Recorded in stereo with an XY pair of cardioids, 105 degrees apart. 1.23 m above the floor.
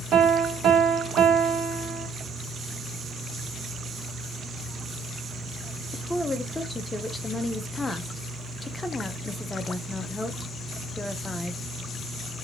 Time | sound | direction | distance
0.1 | a piano | 60° right | 0.9 m
5.9 | a woman speaking | 20° left | 0.5 m